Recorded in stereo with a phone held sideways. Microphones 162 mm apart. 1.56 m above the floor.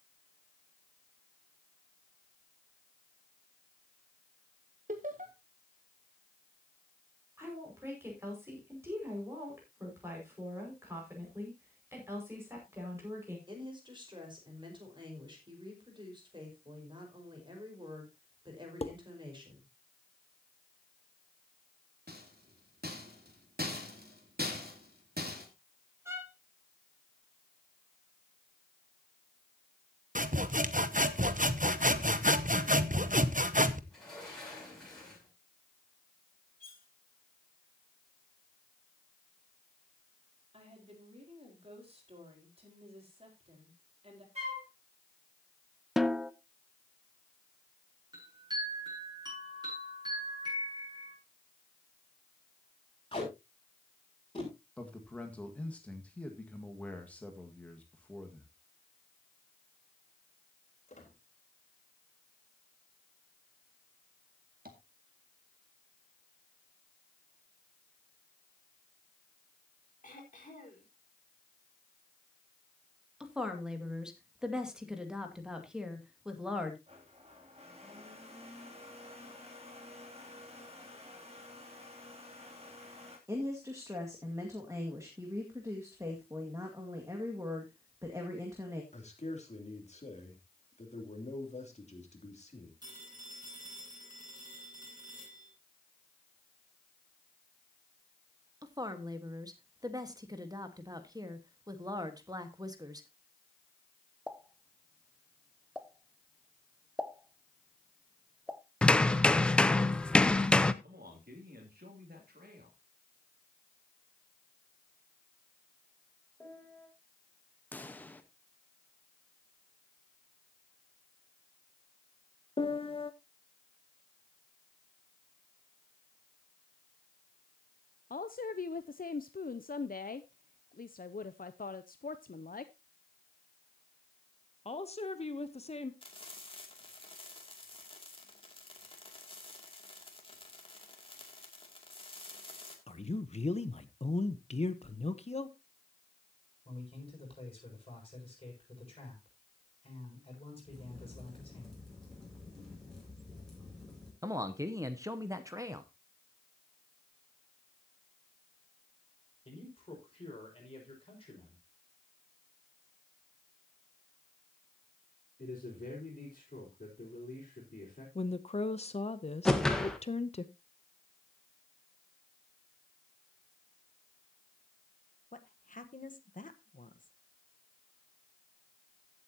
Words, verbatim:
I won't break it, Elsie. Indeed, I won't, replied Flora confidently, and Elsie sat down to her game. In his distress and mental anguish, he reproduced faithfully not only every word, but every intonation. I had been reading a ghost story to Missus Sefton, and of the parental instinct he had become aware several years before then. Farm laborers, the best he could adopt about here, with large In his distress and mental anguish, he reproduced faithfully not only every word, but every intonation. I scarcely need say that there were no vestiges to be seen. Farm laborers, the best he could adopt about here, with large black whiskers. Come on, Kitty, and show me that trail. I'll serve you with the same spoon someday. At least I would if I thought it sportsmanlike. I'll serve you with the same... Are you really my own dear Pinocchio? When we came to the place where the fox had escaped with the trap, Anne at once began to slap his hand. Come along, Kitty, and show me that trail. Can you procure any of your countrymen? It is a very neat stroke that the relief should be effective. When the crows saw this, it turned to... What happiness that was!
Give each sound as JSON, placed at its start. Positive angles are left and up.
{"t": 4.9, "sound": "laughter", "side_deg": -55, "distance_m": 0.8}
{"t": 7.4, "sound": "a woman speaking", "side_deg": -15, "distance_m": 5.5}
{"t": 13.5, "sound": "a woman speaking", "side_deg": -30, "distance_m": 5.0}
{"t": 18.8, "sound": "dishes clattering", "side_deg": 40, "distance_m": 1.1}
{"t": 22.1, "sound": "a rattle", "side_deg": -80, "distance_m": 2.5}
{"t": 26.1, "sound": "a violin", "side_deg": -15, "distance_m": 3.5}
{"t": 30.1, "sound": "sawing", "side_deg": -55, "distance_m": 0.8}
{"t": 33.9, "sound": "a sliding door", "side_deg": 5, "distance_m": 7.5}
{"t": 36.6, "sound": "cutlery clinking", "side_deg": 60, "distance_m": 3.0}
{"t": 40.5, "sound": "a woman speaking", "side_deg": -40, "distance_m": 4.5}
{"t": 44.4, "sound": "a flute", "side_deg": -45, "distance_m": 5.5}
{"t": 46.0, "sound": "a snare drum", "side_deg": 0, "distance_m": 0.7}
{"t": 48.1, "sound": "a chime", "side_deg": -25, "distance_m": 7.5}
{"t": 53.1, "sound": "tape being pulled", "side_deg": 35, "distance_m": 7.0}
{"t": 54.8, "sound": "a man speaking", "side_deg": 10, "distance_m": 1.7}
{"t": 60.9, "sound": "a squeak", "side_deg": 50, "distance_m": 3.5}
{"t": 64.7, "sound": "tapping", "side_deg": -70, "distance_m": 2.0}
{"t": 70.0, "sound": "throat clearing", "side_deg": 55, "distance_m": 4.5}
{"t": 73.2, "sound": "a woman speaking", "side_deg": -5, "distance_m": 2.0}
{"t": 76.9, "sound": "a blender", "side_deg": -40, "distance_m": 3.0}
{"t": 83.3, "sound": "a woman speaking", "side_deg": -20, "distance_m": 2.0}
{"t": 88.9, "sound": "a man speaking", "side_deg": 45, "distance_m": 3.0}
{"t": 92.8, "sound": "a phone ringing", "side_deg": -25, "distance_m": 8.0}
{"t": 98.6, "sound": "a woman speaking", "side_deg": -25, "distance_m": 1.5}
{"t": 104.3, "sound": "a pop", "side_deg": -5, "distance_m": 0.7}
{"t": 108.8, "sound": "hammering", "side_deg": 5, "distance_m": 0.6}
{"t": 110.8, "sound": "a man speaking", "side_deg": -75, "distance_m": 3.0}
{"t": 116.4, "sound": "a piano", "side_deg": 10, "distance_m": 3.0}
{"t": 117.7, "sound": "a pop", "side_deg": 10, "distance_m": 1.1}
{"t": 122.6, "sound": "a piano", "side_deg": 35, "distance_m": 0.6}
{"t": 128.1, "sound": "a woman speaking", "side_deg": 65, "distance_m": 0.5}
{"t": 134.7, "sound": "a woman speaking", "side_deg": 40, "distance_m": 0.8}
{"t": 136.0, "sound": "frying", "side_deg": 35, "distance_m": 2.5}
{"t": 142.9, "sound": "a man speaking", "side_deg": 45, "distance_m": 1.0}
{"t": 146.7, "sound": "a man speaking", "side_deg": 35, "distance_m": 7.5}
{"t": 150.7, "sound": "a crack", "side_deg": 5, "distance_m": 5.5}
{"t": 154.2, "sound": "a man speaking", "side_deg": -20, "distance_m": 0.8}
{"t": 159.4, "sound": "a man speaking", "side_deg": 35, "distance_m": 5.5}
{"t": 165.4, "sound": "a man speaking", "side_deg": 55, "distance_m": 4.5}
{"t": 168.2, "sound": "a woman speaking", "side_deg": 40, "distance_m": 0.7}
{"t": 169.4, "sound": "a whoosh", "side_deg": 5, "distance_m": 1.3}
{"t": 175.3, "sound": "a woman speaking", "side_deg": 55, "distance_m": 1.1}